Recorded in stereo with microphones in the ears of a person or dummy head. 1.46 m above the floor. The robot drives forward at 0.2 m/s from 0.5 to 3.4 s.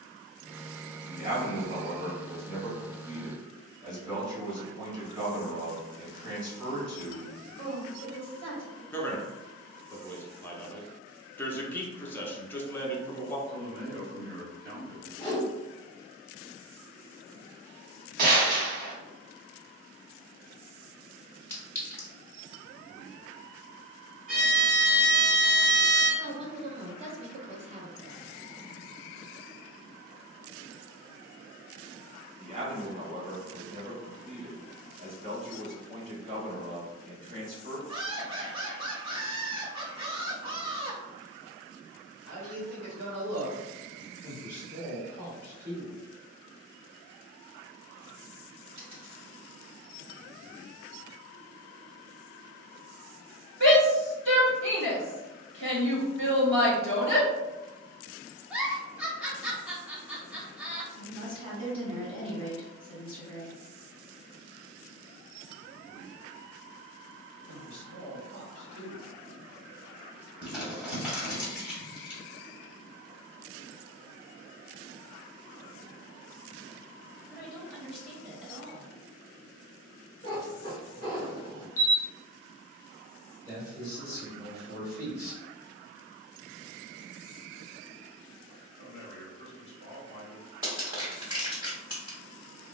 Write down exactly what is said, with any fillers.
The avenue, however, was never completed, as Belcher was appointed governor of and transferred to... Oh, to the sun. Governor, the voice replied out it. There's a geek procession just landed from a walk on the mayo from your county. The avenue, however, was never completed, as Belcher was appointed governor of and transferred... How do you think it's going to look? And for small cops, too. Mister Penis, can you fill my donut? We must have their dinner at any rate, said Mister Gray. And for small cops, too. But I don't understand it at all. F is the signal for feast.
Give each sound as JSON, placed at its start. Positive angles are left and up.
{"t": 1.1, "sound": "a man speaking", "side_deg": -35, "distance_m": 1.9}
{"t": 7.6, "sound": "a woman speaking", "side_deg": -65, "distance_m": 1.2}
{"t": 8.9, "sound": "a man speaking", "side_deg": 15, "distance_m": 0.5}
{"t": 13.5, "sound": "a man speaking", "side_deg": -70, "distance_m": 1.3}
{"t": 15.2, "sound": "a whoosh", "side_deg": 20, "distance_m": 1.0}
{"t": 18.2, "sound": "a gunshot", "side_deg": -55, "distance_m": 0.9}
{"t": 21.5, "sound": "a clink", "side_deg": 15, "distance_m": 0.8}
{"t": 24.3, "sound": "a violin", "side_deg": -75, "distance_m": 1.2}
{"t": 26.2, "sound": "a woman speaking", "side_deg": -35, "distance_m": 0.5}
{"t": 32.4, "sound": "a man speaking", "side_deg": -40, "distance_m": 1.3}
{"t": 37.9, "sound": "laughter", "side_deg": -30, "distance_m": 0.7}
{"t": 42.2, "sound": "a man speaking", "side_deg": -50, "distance_m": 1.4}
{"t": 44.2, "sound": "a man speaking", "side_deg": -45, "distance_m": 1.4}
{"t": 48.8, "sound": "a dropped coin", "side_deg": -45, "distance_m": 2.0}
{"t": 53.6, "sound": "a shout", "side_deg": -45, "distance_m": 1.8}
{"t": 58.5, "sound": "a giggle", "side_deg": -10, "distance_m": 0.6}
{"t": 61.0, "sound": "a woman speaking", "side_deg": -40, "distance_m": 2.0}
{"t": 67.5, "sound": "a man speaking", "side_deg": -60, "distance_m": 1.0}
{"t": 70.4, "sound": "crumpling", "side_deg": -10, "distance_m": 1.4}
{"t": 77.3, "sound": "a woman speaking", "side_deg": -5, "distance_m": 1.2}
{"t": 80.2, "sound": "a cat meowing", "side_deg": -55, "distance_m": 2.0}
{"t": 81.8, "sound": "a camera shutter", "side_deg": 35, "distance_m": 0.7}
{"t": 83.5, "sound": "a man speaking", "side_deg": -20, "distance_m": 1.5}
{"t": 88.8, "sound": "a man speaking", "side_deg": -50, "distance_m": 1.9}
{"t": 90.6, "sound": "crushing", "side_deg": -30, "distance_m": 0.9}